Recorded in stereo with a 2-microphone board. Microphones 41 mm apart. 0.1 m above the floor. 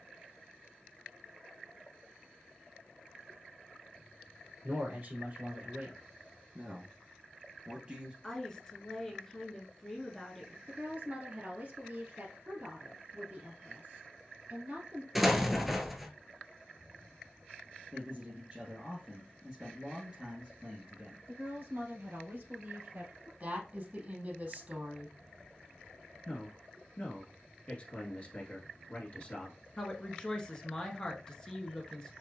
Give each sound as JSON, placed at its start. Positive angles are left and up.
{"t": 4.6, "sound": "a man speaking", "side_deg": -50, "distance_m": 3.0}
{"t": 6.5, "sound": "a man speaking", "side_deg": -30, "distance_m": 1.3}
{"t": 8.2, "sound": "a woman speaking", "side_deg": 15, "distance_m": 1.1}
{"t": 10.7, "sound": "a woman speaking", "side_deg": -45, "distance_m": 1.8}
{"t": 15.2, "sound": "an explosion", "side_deg": -5, "distance_m": 0.7}
{"t": 17.9, "sound": "a man speaking", "side_deg": -25, "distance_m": 1.6}
{"t": 21.3, "sound": "a woman speaking", "side_deg": -55, "distance_m": 2.5}
{"t": 23.4, "sound": "a woman speaking", "side_deg": -45, "distance_m": 3.5}
{"t": 26.2, "sound": "a man speaking", "side_deg": 30, "distance_m": 1.4}
{"t": 29.8, "sound": "a woman speaking", "side_deg": 20, "distance_m": 1.1}